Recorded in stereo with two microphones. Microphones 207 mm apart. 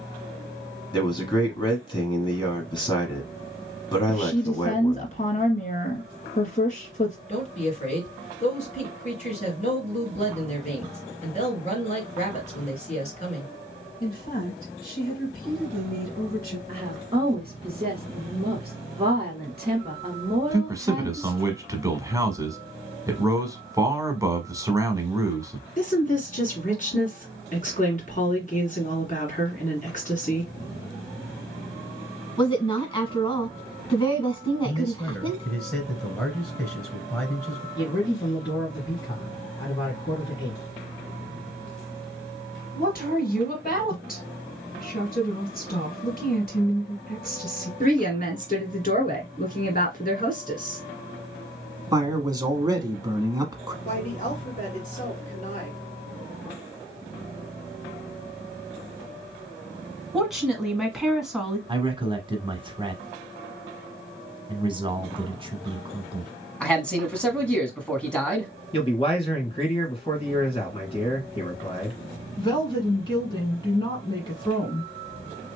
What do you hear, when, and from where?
0.9 s a man speaking: 20° left (ahead or behind), 1.2 m
4.1 s a woman speaking: 35° left (ahead or behind), 2.0 m
7.3 s a woman speaking: 35° left (ahead or behind), 2.5 m
14.0 s a woman speaking: 45° left (ahead or behind), 2.5 m
16.7 s a woman speaking: 30° right (ahead or behind), 1.4 m
20.5 s a man speaking: 15° right (ahead or behind), 1.0 m
25.8 s a woman speaking: 40° left (ahead or behind), 2 m
32.4 s a woman speaking: 25° left (ahead or behind), 1.7 m
34.6 s a man speaking: 15° left (ahead or behind), 1.1 m
37.8 s a man speaking: 20° left (ahead or behind), 1.8 m
42.8 s a woman speaking: 45° left (ahead or behind), 3 m
47.8 s a woman speaking: 45° left (ahead or behind), 1.9 m
51.9 s a man speaking: 20° right (ahead or behind), 1.2 m
53.9 s a woman speaking: 40° left (ahead or behind), 2.5 m
60.1 s a woman speaking: centre (ahead or behind), 1.3 m
61.7 s a man speaking: 25° right (ahead or behind), 1.0 m
66.6 s a man speaking: 5° left (ahead or behind), 1.2 m
68.7 s a man speaking: 25° left (ahead or behind), 1.8 m
72.4 s a woman speaking: 20° left (ahead or behind), 1.5 m